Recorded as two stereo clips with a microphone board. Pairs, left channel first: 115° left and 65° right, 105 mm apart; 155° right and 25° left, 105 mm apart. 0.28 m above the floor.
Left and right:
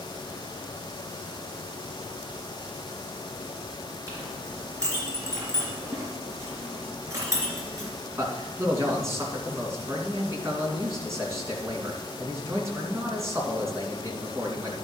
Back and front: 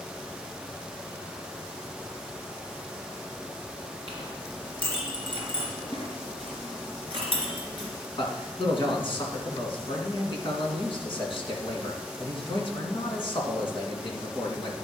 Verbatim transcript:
But little John suffered the most, for he had become unused to such stiff labor, and his joints were not as supple as they had been before he went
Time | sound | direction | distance
4.1 | a clink | 125° right | 3 m
8.2 | a man speaking | 130° right | 2.5 m